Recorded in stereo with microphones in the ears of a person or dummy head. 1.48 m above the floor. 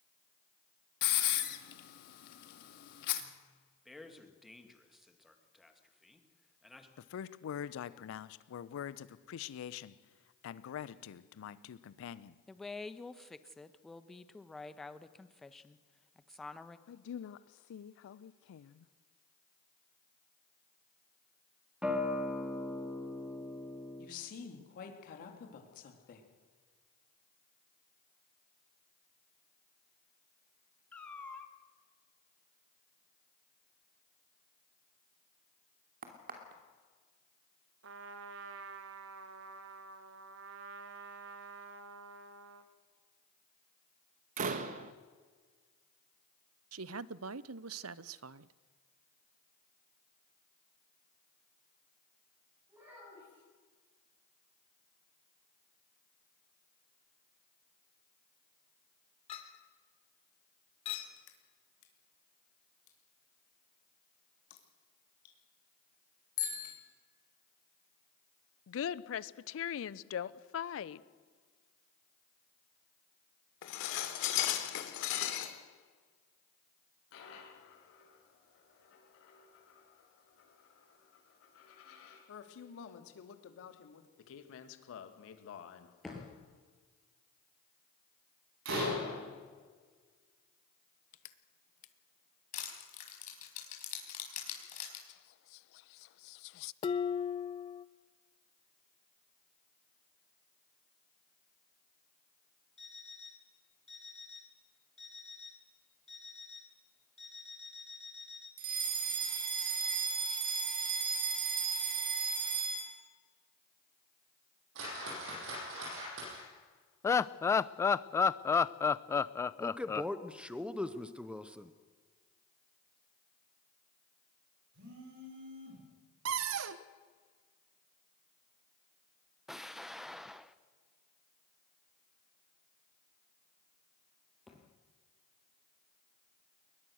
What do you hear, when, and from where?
1.0 s a hiss: 65° left (ahead or behind), 2 m
3.9 s a man speaking: centre (ahead or behind), 2.5 m
7.0 s a man speaking: 75° left (ahead or behind), 0.9 m
12.5 s a woman speaking: 5° left (ahead or behind), 1.1 m
16.9 s a woman speaking: 75° left (ahead or behind), 0.7 m
21.8 s a guitar: 5° right (ahead or behind), 2.5 m
24.0 s a woman speaking: 55° left (ahead or behind), 3.5 m
30.9 s a cat meowing: 15° left (ahead or behind), 2.0 m
36.0 s a crack: 55° right (ahead or behind), 2.5 m
37.8 s a trumpet: 70° right (ahead or behind), 1.4 m
44.4 s a door slam: 45° right (ahead or behind), 1.2 m
46.7 s a woman speaking: 80° right, 0.7 m
52.7 s a child speaking: 15° right (ahead or behind), 9 m
59.3 s a clink: 40° left (ahead or behind), 2.5 m
61.2 s crushing: 75° left (ahead or behind), 3 m
66.4 s a bicycle bell: 45° left (ahead or behind), 4.5 m
68.7 s a woman speaking: 70° left (ahead or behind), 0.9 m
73.6 s dishes clattering: 65° left (ahead or behind), 2.5 m
77.1 s a dropped coin: 80° left, 8 m
82.3 s a woman speaking: 80° left, 2.5 m
84.2 s a man speaking: 85° left, 2 m
86.0 s a thud: 5° left (ahead or behind), 5 m
88.7 s a door slam: 80° right, 9 m
91.1 s crushing: 50° left (ahead or behind), 1.1 m
92.5 s crushing: 50° left (ahead or behind), 5 m
95.1 s whispering: 75° left (ahead or behind), 0.7 m
96.8 s dishes clattering: 35° left (ahead or behind), 0.9 m
102.8 s an alarm clock: 10° left (ahead or behind), 3.5 m
108.6 s a fire alarm: 50° right (ahead or behind), 6 m
114.8 s a whoosh: 80° right, 8.5 m
117.0 s laughter: 15° left (ahead or behind), 0.6 m
119.6 s a man speaking: 5° right (ahead or behind), 0.8 m
124.7 s a phone buzzing: 65° right (ahead or behind), 5.5 m
126.2 s a cupboard door: 75° right (ahead or behind), 1.0 m
129.5 s an explosion: centre (ahead or behind), 0.6 m
134.5 s a thud: centre (ahead or behind), 4 m